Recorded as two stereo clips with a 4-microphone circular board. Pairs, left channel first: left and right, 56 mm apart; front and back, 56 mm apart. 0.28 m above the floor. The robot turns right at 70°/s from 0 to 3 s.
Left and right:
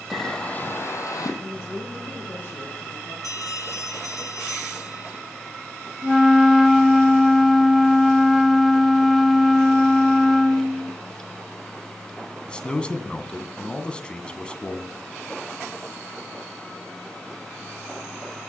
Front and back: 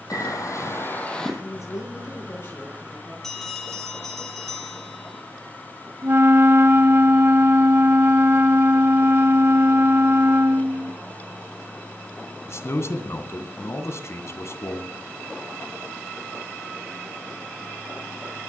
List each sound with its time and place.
0.1 s a bird: 5° right, 3 m; by 1.3 s 80° left, 3 m
1.4 s a woman speaking: 20° right, 5 m; by 3.1 s 90° left, 5 m
3.2 s a bell: 85° left, 3.5 m
6.0 s a flute: 175° right, 0.6 m
12.5 s a man speaking: 20° left, 2 m